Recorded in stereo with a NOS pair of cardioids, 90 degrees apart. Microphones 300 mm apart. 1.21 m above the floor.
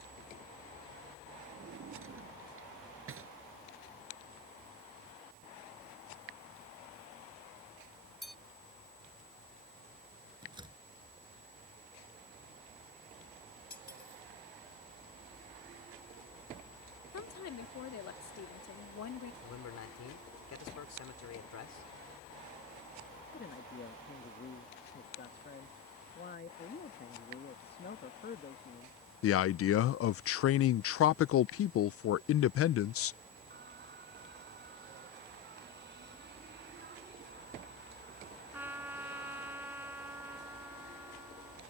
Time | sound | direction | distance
1.5 | a drawer | 45° right | ?
8.2 | a bell | straight ahead | ?
10.4 | a door slam | 15° right | ?
13.7 | cutlery clinking | 35° left | ?
17.1 | a woman speaking | 55° left | ?
19.4 | a man speaking | 60° left | ?
23.3 | a man speaking | 35° left | ?
29.2 | a man speaking | 50° left | ?
33.5 | singing | 35° right | ?
38.5 | a trumpet | 5° right | ?